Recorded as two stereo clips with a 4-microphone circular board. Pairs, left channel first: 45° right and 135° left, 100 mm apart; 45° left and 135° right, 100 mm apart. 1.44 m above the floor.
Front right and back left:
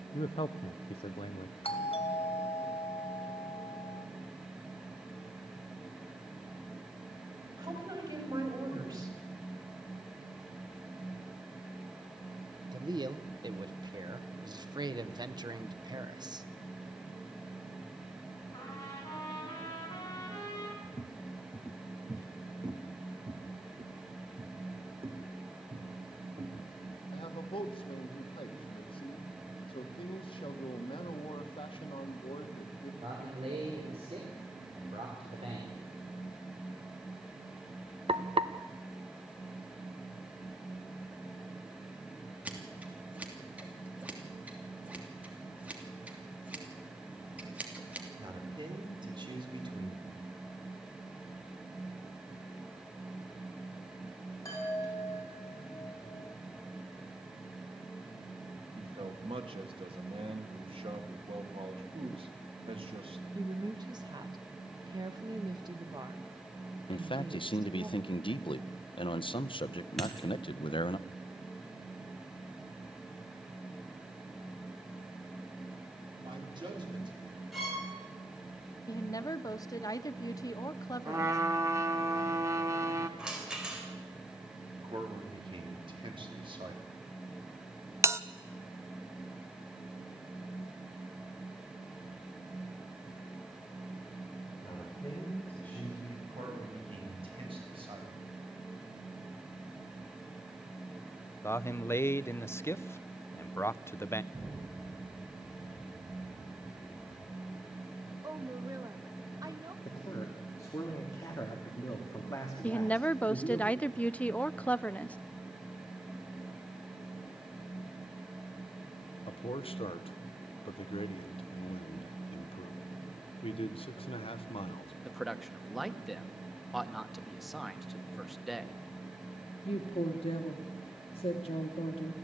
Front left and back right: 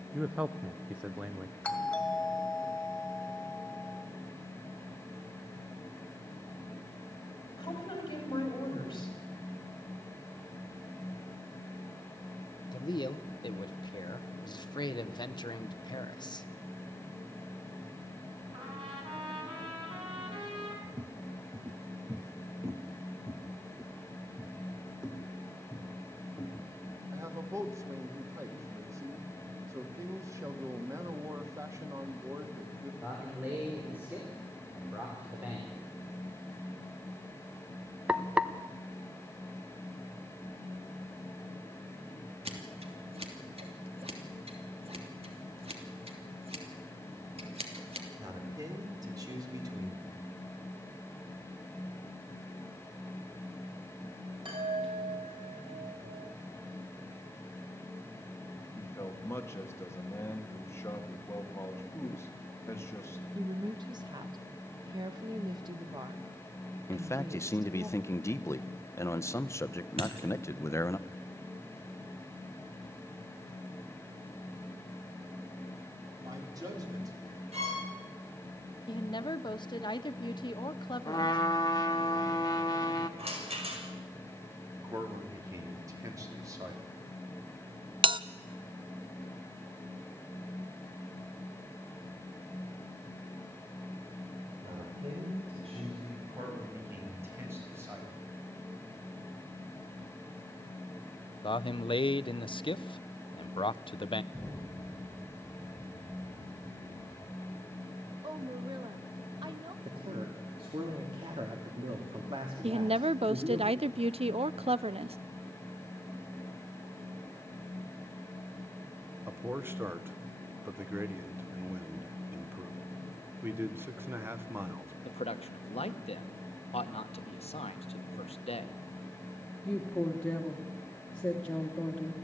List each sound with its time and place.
0.1 s a man speaking: 60° right, 0.7 m
1.6 s a doorbell: 35° right, 2.0 m
7.6 s a woman speaking: 90° left, 5.5 m
12.7 s a man speaking: 90° left, 1.0 m
18.5 s a trumpet: 105° right, 7 m
20.8 s footsteps: 125° right, 2 m; by 26.6 s 140° left, 6.5 m
27.1 s a man speaking: 75° right, 2 m
33.0 s a man speaking: 150° left, 4 m
38.1 s frying: 145° left, 1.2 m
42.5 s scissors: 150° right, 3 m
48.2 s a man speaking: 170° left, 4 m
54.5 s a chime: 105° right, 8.5 m
58.8 s a man speaking: 110° left, 2.5 m
63.4 s a woman speaking: straight behind, 1.7 m
66.9 s a man speaking: 15° right, 0.7 m
70.0 s a dropped coin: 135° right, 2.5 m
76.2 s a man speaking: 170° left, 5 m
77.5 s a violin: 135° right, 9 m
78.9 s a woman speaking: 5° left, 1.1 m
81.0 s a trumpet: 85° left, 1.5 m
83.2 s a rattle: 145° right, 5 m
84.8 s a man speaking: 165° left, 4 m
88.0 s a bell: 165° right, 0.6 m
94.6 s a man speaking: 120° right, 5 m
96.2 s a man speaking: 160° left, 7 m
101.4 s a man speaking: 15° left, 0.5 m
104.3 s an explosion: 155° left, 7.5 m
108.2 s a woman speaking: 175° right, 1.4 m
109.8 s a man speaking: 105° right, 2.5 m
112.6 s a woman speaking: 125° right, 0.6 m
119.3 s a man speaking: 70° right, 1.0 m
125.0 s a man speaking: 45° left, 1.1 m
129.7 s a woman speaking: 30° right, 1.4 m